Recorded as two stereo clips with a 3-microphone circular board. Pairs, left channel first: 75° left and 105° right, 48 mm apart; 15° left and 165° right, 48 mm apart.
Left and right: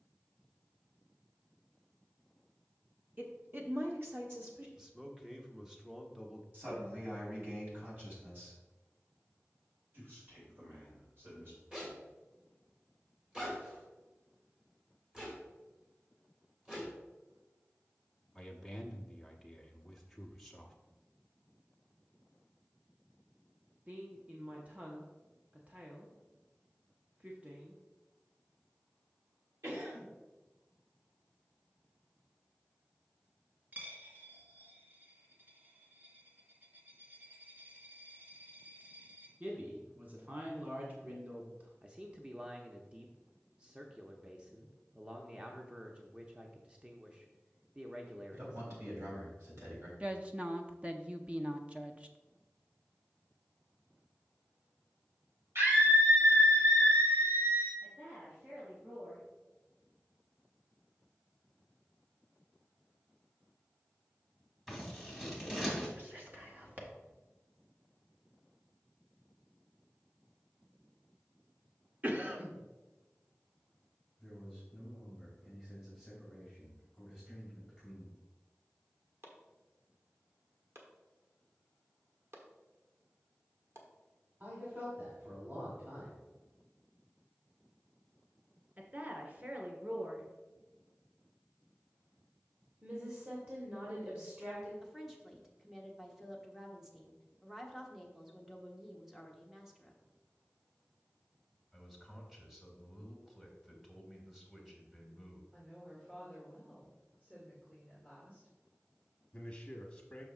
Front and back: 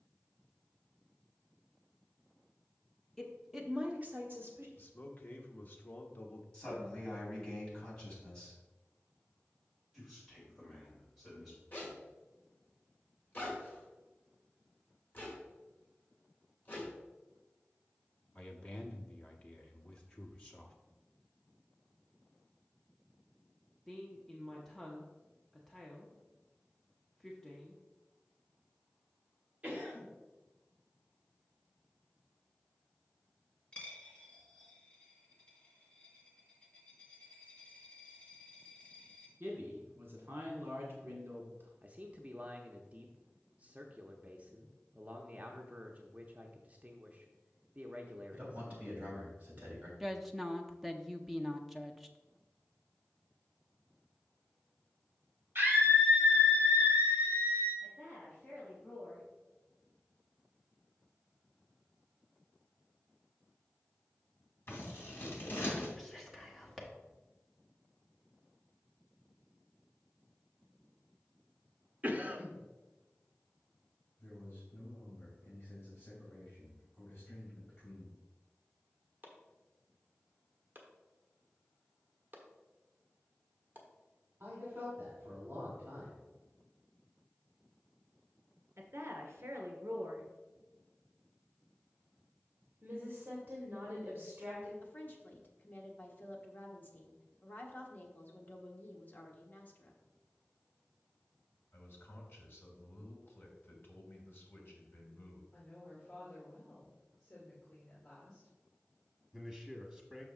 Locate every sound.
3.2 s a woman speaking: 60° right, 1.2 m; by 4.7 s 135° right, 1.5 m
4.8 s a man speaking: 25° right, 1.2 m
6.5 s a man speaking: 55° right, 3.5 m
9.9 s a man speaking: 70° right, 2.5 m
11.7 s a zipper: 35° right, 2.5 m
18.4 s a man speaking: 10° right, 1.1 m
23.9 s a woman speaking: 65° right, 0.9 m
29.6 s a cough: 105° right, 3 m
33.7 s a dropped coin: 50° right, 1.4 m
39.4 s a man speaking: 150° right, 1.5 m
41.8 s a man speaking: 145° right, 0.6 m
48.3 s a man speaking: 105° right, 3.5 m
50.0 s a woman speaking: 75° right, 0.6 m
55.5 s a scream: 120° right, 3.5 m
57.8 s a woman speaking: 75° right, 3 m
64.7 s scissors: 25° right, 2.5 m
66.0 s whispering: 70° right, 1.5 m
72.0 s a cough: 130° right, 0.9 m
74.2 s a man speaking: 35° right, 2.5 m
79.2 s chopping: 120° right, 1.2 m
84.4 s a man speaking: 135° right, 2 m
88.8 s a woman speaking: 150° right, 1.5 m
92.8 s a woman speaking: 125° right, 1.6 m
94.8 s a woman speaking: 20° right, 1.2 m
101.7 s a man speaking: 20° right, 1.8 m
105.5 s a woman speaking: 40° right, 2 m
109.3 s a man speaking: 115° left, 1.1 m